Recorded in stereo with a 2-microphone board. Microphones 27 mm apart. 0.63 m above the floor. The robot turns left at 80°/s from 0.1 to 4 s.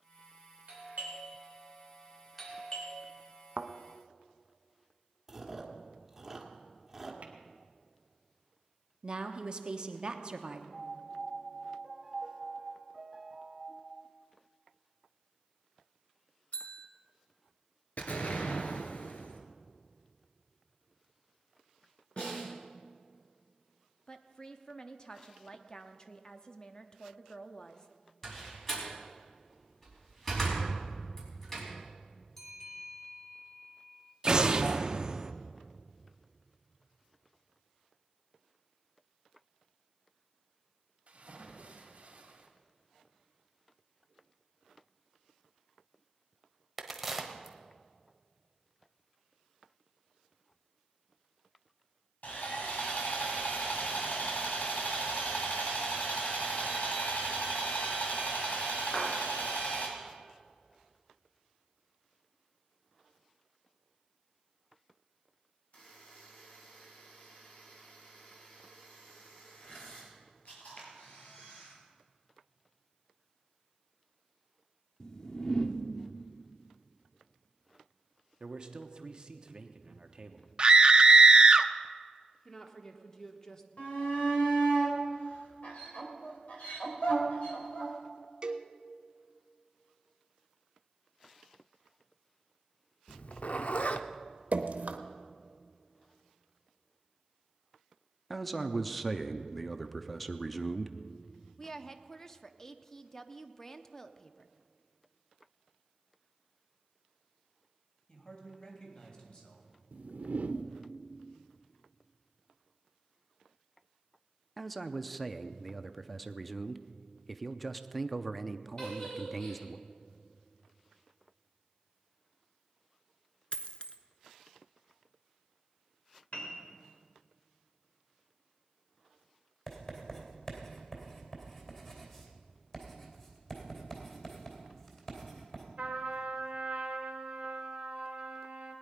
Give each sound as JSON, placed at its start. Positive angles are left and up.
{"t": 0.7, "sound": "a doorbell", "side_deg": -45, "distance_m": 3.5}
{"t": 3.6, "sound": "a thud", "side_deg": -55, "distance_m": 0.7}
{"t": 5.3, "sound": "chewing", "side_deg": -5, "distance_m": 1.5}
{"t": 7.2, "sound": "tapping", "side_deg": -55, "distance_m": 1.8}
{"t": 9.0, "sound": "a woman speaking", "side_deg": -35, "distance_m": 0.9}
{"t": 10.7, "sound": "a piano", "side_deg": -10, "distance_m": 0.5}
{"t": 16.5, "sound": "a bell", "side_deg": 55, "distance_m": 1.2}
{"t": 18.0, "sound": "an explosion", "side_deg": 65, "distance_m": 1.7}
{"t": 22.2, "sound": "a snare drum", "side_deg": 45, "distance_m": 4.0}
{"t": 24.1, "sound": "a woman speaking", "side_deg": 35, "distance_m": 0.7}
{"t": 28.2, "sound": "a door slam", "side_deg": 15, "distance_m": 4.5}
{"t": 32.4, "sound": "a bell", "side_deg": 10, "distance_m": 2.5}
{"t": 34.2, "sound": "an explosion", "side_deg": -25, "distance_m": 0.7}
{"t": 41.1, "sound": "a splash", "side_deg": -50, "distance_m": 2.5}
{"t": 46.8, "sound": "a crack", "side_deg": -5, "distance_m": 1.3}
{"t": 52.2, "sound": "sawing", "side_deg": 70, "distance_m": 2.0}
{"t": 58.9, "sound": "a clap", "side_deg": 85, "distance_m": 5.0}
{"t": 65.7, "sound": "a buzzer", "side_deg": 60, "distance_m": 4.0}
{"t": 70.5, "sound": "a camera shutter", "side_deg": 60, "distance_m": 3.5}
{"t": 75.0, "sound": "a whoosh", "side_deg": 30, "distance_m": 0.9}
{"t": 78.4, "sound": "a man speaking", "side_deg": -30, "distance_m": 0.9}
{"t": 80.6, "sound": "a scream", "side_deg": -30, "distance_m": 0.6}
{"t": 82.5, "sound": "a woman speaking", "side_deg": 25, "distance_m": 1.2}
{"t": 83.8, "sound": "a shout", "side_deg": 60, "distance_m": 3.0}
{"t": 88.4, "sound": "a cowbell", "side_deg": -35, "distance_m": 0.9}
{"t": 93.1, "sound": "a zipper", "side_deg": 60, "distance_m": 0.6}
{"t": 94.5, "sound": "dripping", "side_deg": -75, "distance_m": 0.8}
{"t": 98.3, "sound": "a man speaking", "side_deg": 5, "distance_m": 0.6}
{"t": 101.6, "sound": "a woman speaking", "side_deg": 20, "distance_m": 0.7}
{"t": 108.1, "sound": "a man speaking", "side_deg": 45, "distance_m": 3.0}
{"t": 109.9, "sound": "a whoosh", "side_deg": -80, "distance_m": 0.8}
{"t": 114.6, "sound": "a man speaking", "side_deg": 5, "distance_m": 0.5}
{"t": 118.8, "sound": "a giggle", "side_deg": 40, "distance_m": 6.5}
{"t": 123.5, "sound": "a dropped coin", "side_deg": 45, "distance_m": 0.9}
{"t": 126.3, "sound": "a piano", "side_deg": 70, "distance_m": 2.0}
{"t": 129.7, "sound": "writing", "side_deg": 20, "distance_m": 3.0}
{"t": 135.8, "sound": "a trumpet", "side_deg": -55, "distance_m": 2.0}